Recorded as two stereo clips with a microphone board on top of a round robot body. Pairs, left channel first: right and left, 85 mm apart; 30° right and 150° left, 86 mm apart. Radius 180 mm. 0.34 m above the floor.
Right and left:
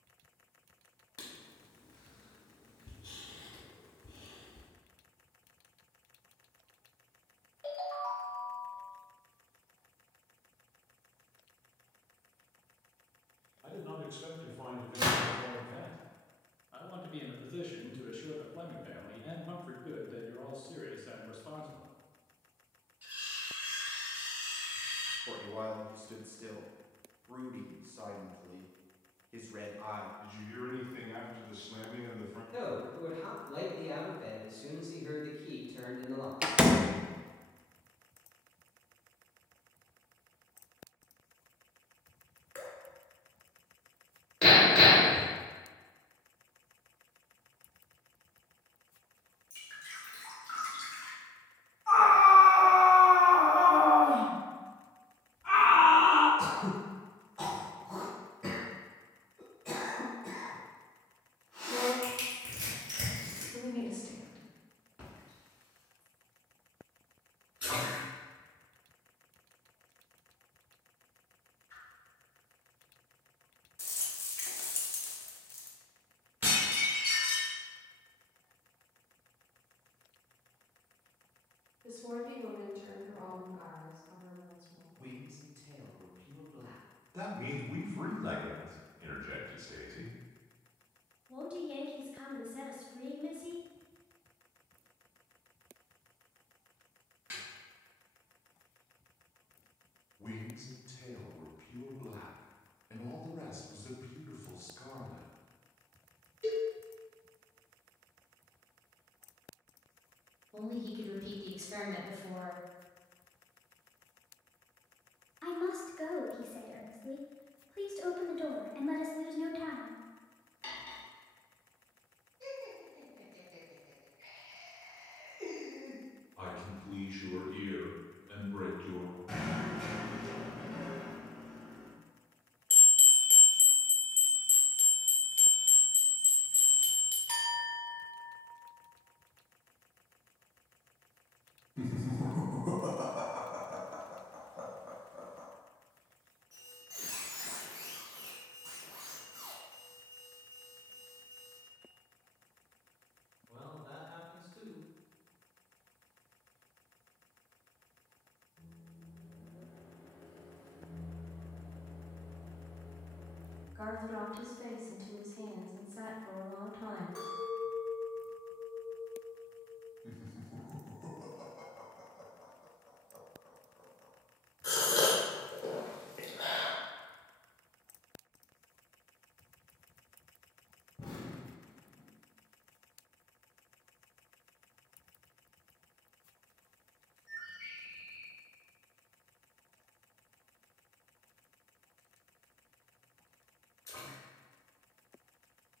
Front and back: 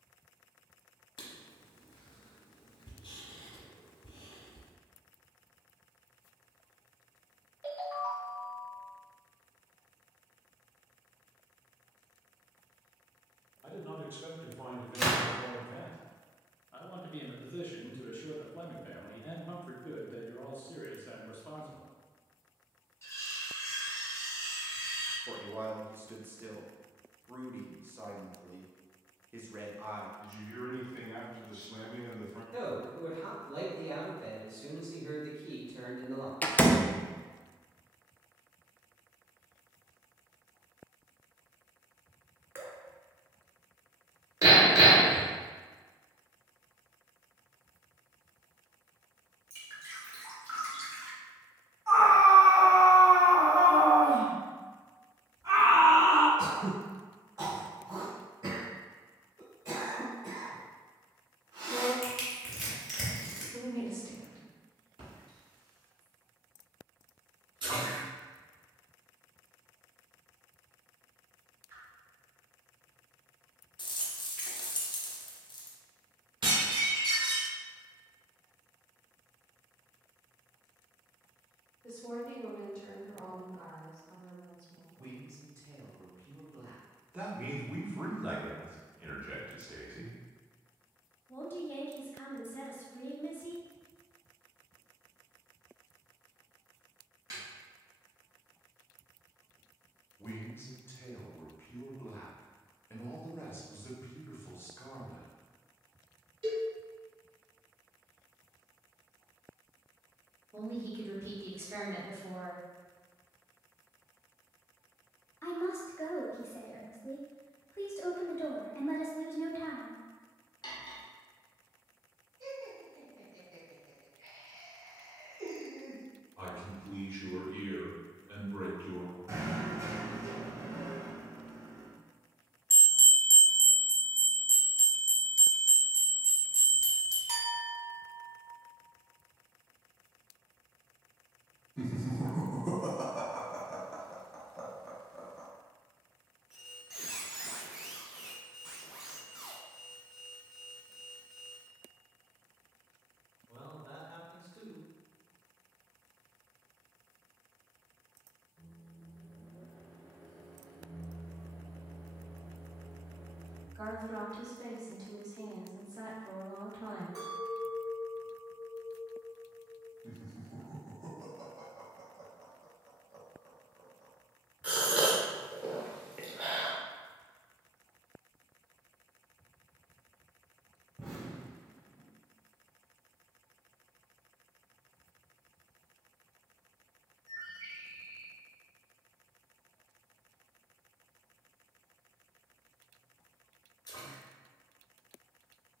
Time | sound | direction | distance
1.2 | writing | 50° right | 0.8 m
7.6 | a ringtone | 155° right | 1.4 m
13.6 | a man speaking | 115° left | 1.4 m
14.9 | a gunshot | 55° left | 0.8 m
16.7 | a man speaking | 35° right | 1.0 m
23.0 | cutlery clinking | 25° left | 0.9 m
25.3 | a man speaking | 120° left | 0.9 m
30.2 | a man speaking | 150° left | 1.9 m
32.5 | a man speaking | 165° right | 1.9 m
36.4 | a door slam | 25° left | 0.5 m
42.5 | dripping | 155° right | 0.6 m
44.4 | hammering | 170° right | 1.6 m
49.5 | dripping | 150° right | 1.0 m
51.9 | a scream | 165° right | 1.5 m
56.4 | throat clearing | 175° right | 1.9 m
62.0 | crushing | 60° left | 1.0 m
63.5 | a woman speaking | 165° right | 1.8 m
65.0 | a splash | 165° left | 1.6 m
71.7 | a whoosh | 150° right | 1.0 m
73.8 | a rattle | 35° right | 0.6 m
76.4 | dishes clattering | 155° left | 2.0 m
81.8 | a woman speaking | 45° left | 1.5 m
85.0 | a man speaking | 130° left | 1.6 m
87.1 | a man speaking | 90° left | 1.1 m
91.3 | a woman speaking | 20° left | 1.0 m
97.3 | a snare drum | 145° left | 1.8 m
100.2 | a man speaking | 70° right | 1.0 m
106.4 | a cowbell | 150° left | 1.5 m
110.5 | a woman speaking | 110° left | 1.2 m
115.4 | a woman speaking | 10° right | 1.1 m
120.6 | cutlery clinking | 30° right | 0.9 m
122.4 | laughter | 120° left | 1.3 m
126.4 | a man speaking | 160° right | 1.7 m
129.3 | knocking | 175° right | 0.8 m
132.7 | a bell | 40° right | 0.8 m
137.3 | a clink | 160° right | 1.5 m
141.8 | laughter | 50° left | 1.3 m
146.5 | a squeak | 70° left | 0.8 m
153.5 | a man speaking | 120° left | 1.6 m
158.6 | a microwave | 140° right | 1.6 m
163.8 | a woman speaking | 135° left | 1.5 m
167.2 | a clink | 170° right | 1.6 m
170.0 | laughter | 175° left | 1.4 m
174.6 | a gasp | 135° right | 0.8 m
181.0 | an explosion | 125° right | 0.9 m
187.3 | a bird | 10° left | 1.0 m
193.9 | a splash | 45° right | 0.9 m